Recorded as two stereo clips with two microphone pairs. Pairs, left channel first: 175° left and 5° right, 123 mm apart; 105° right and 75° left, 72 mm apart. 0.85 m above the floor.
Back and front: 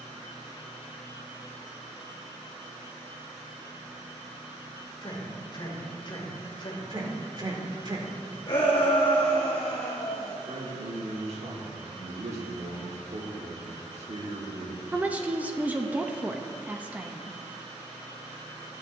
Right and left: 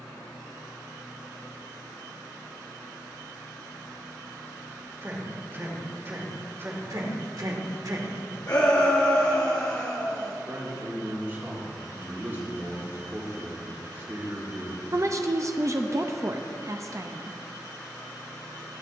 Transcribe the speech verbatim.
Drink, drink, drink, drink, drink, drink, drink. How much do you suppose you'll get for it? Asked Diana.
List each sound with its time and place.
5.0 s a man speaking: 130° left, 2.5 m
6.9 s a man speaking: 45° left, 2 m
8.5 s a shout: 145° right, 1.3 m
10.4 s a man speaking: 20° left, 2.5 m
14.9 s a woman speaking: 65° left, 0.6 m